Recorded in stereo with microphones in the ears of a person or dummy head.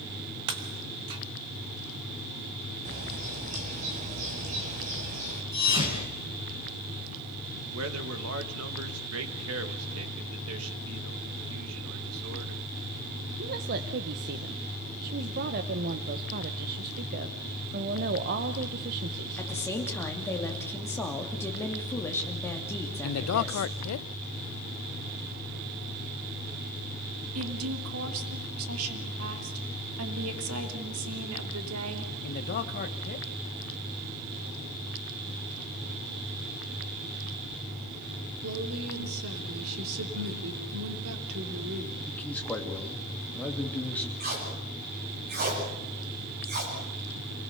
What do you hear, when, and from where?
0.5 s breaking glass: 20° right (ahead or behind), 0.7 m
2.9 s a bird: 40° right (ahead or behind), 2.5 m
5.5 s a thud: 20° right (ahead or behind), 4.5 m
7.7 s a man speaking: 85° right, 1.8 m
13.4 s a woman speaking: 50° right (ahead or behind), 1.0 m
19.4 s a woman speaking: 15° left (ahead or behind), 3 m
23.0 s a man speaking: 75° left (ahead or behind), 0.5 m
27.4 s a woman speaking: 85° right, 3 m
32.2 s a man speaking: 50° left (ahead or behind), 1.4 m
38.4 s a woman speaking: 80° right, 3 m
42.1 s a man speaking: 5° left (ahead or behind), 3 m
44.2 s tape being pulled: 50° right (ahead or behind), 5.5 m